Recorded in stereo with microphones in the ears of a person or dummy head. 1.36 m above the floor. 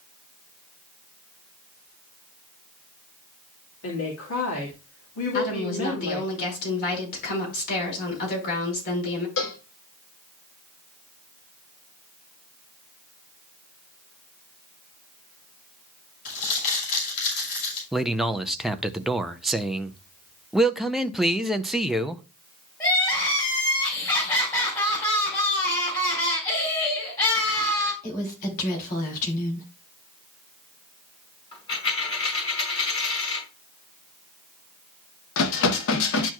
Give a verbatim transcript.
And they cried, "We will Adam be was not the like... only guest invited to come upstairs on other grounds than the... Am- Lady Nollis tapped at the door, saying, "We'll come in, please, and see you." It was a dreadful afternoon.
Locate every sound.
3.8 s a woman speaking: 80° left, 2.5 m
5.3 s a woman speaking: 50° left (ahead or behind), 5 m
9.4 s a cowbell: 65° left (ahead or behind), 3.5 m
16.2 s crumpling: 55° left (ahead or behind), 6 m
17.9 s a man speaking: centre (ahead or behind), 0.7 m
22.8 s crying: 20° left (ahead or behind), 5 m
28.0 s a woman speaking: 45° left (ahead or behind), 3.5 m
31.5 s a dropped coin: 25° left (ahead or behind), 5.5 m
35.4 s dishes clattering: 70° left (ahead or behind), 1.0 m